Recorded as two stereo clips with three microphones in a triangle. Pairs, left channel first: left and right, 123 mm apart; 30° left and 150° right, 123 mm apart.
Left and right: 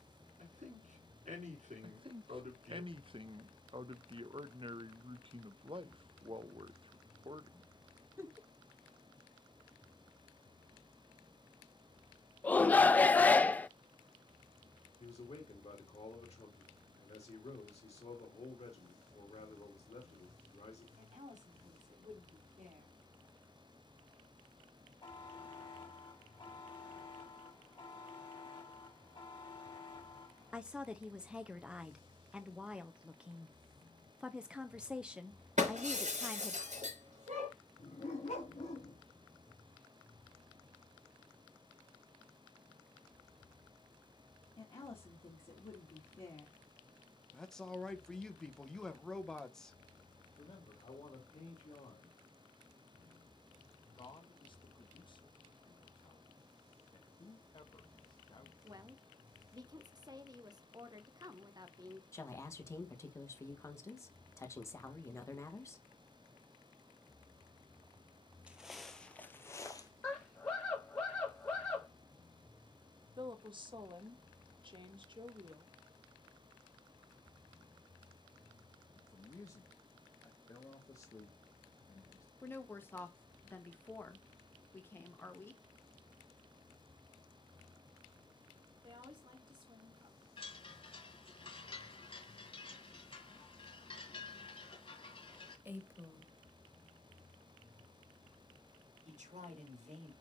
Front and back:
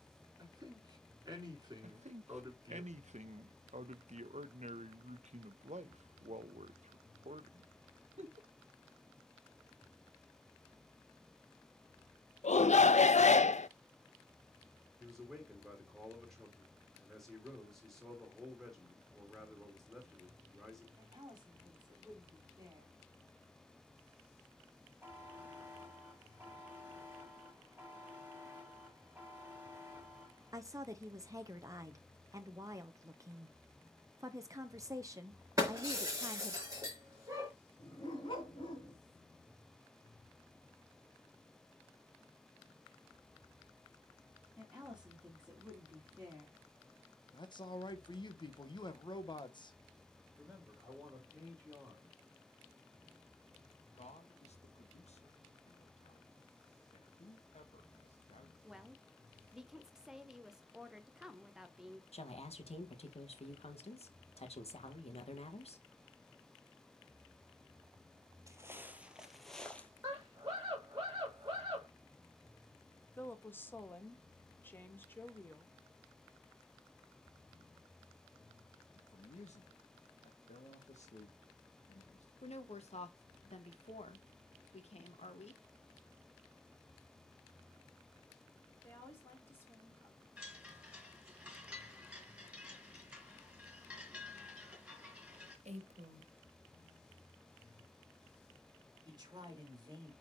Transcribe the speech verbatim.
I think anything, I think out of the, anything out of the ordinary routine of life well worth reporting. He was awakened by the call of a trumpet, and as he rose, he saw the whole regiment, or rather what was left of it, rising. And Allison thinks it would be fair. I saw that he was haggard-eyed and wild-looking. From his conversation, I knew that time had... And Allison thinks it wouldn't be fair. That's all right for you people. You have robots. Remember, I want to page on. God is the producer. And whoever doubts... Well... We can't say that he was ordered to come without being... Shall I ascertain particulars for you, Constance, touching Sally and other matters? Philip was sullen, James jovial. For music, I fell off asleep. We're no worse off than before we came, are we? They always like to swim in public. April. He tried in vain.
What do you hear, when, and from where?
0.4 s a man speaking: 90° right, 4 m
1.8 s a man speaking: 135° right, 0.6 m
8.2 s a giggle: 160° right, 1.0 m
12.4 s a shout: 15° left, 0.6 m
15.0 s a man speaking: 120° left, 3.5 m
21.0 s a woman speaking: 90° right, 4 m
25.0 s a buzzer: 135° left, 2.5 m
30.5 s a woman speaking: 165° right, 0.6 m
35.6 s breaking glass: 85° right, 3.5 m
37.8 s a dog barking: 75° left, 2.5 m
44.6 s a woman speaking: 130° left, 2.5 m
47.3 s a man speaking: 5° left, 0.9 m
50.4 s a man speaking: 115° left, 3 m
54.0 s a man speaking: 45° left, 1.2 m
58.6 s a woman speaking: 65° right, 0.7 m
62.1 s a woman speaking: 30° left, 1.3 m
68.5 s footsteps: 160° right, 1.1 m; by 69.9 s 95° left, 1.1 m
70.0 s a scream: 155° left, 1.4 m
73.2 s a woman speaking: 45° right, 1.2 m
79.0 s a man speaking: 30° left, 1.5 m
82.4 s a woman speaking: 20° left, 1.3 m
88.8 s a woman speaking: 40° right, 3.5 m
90.4 s a chime: 130° left, 3.5 m
95.7 s a woman speaking: 165° right, 1.4 m
99.0 s a man speaking: 95° right, 3 m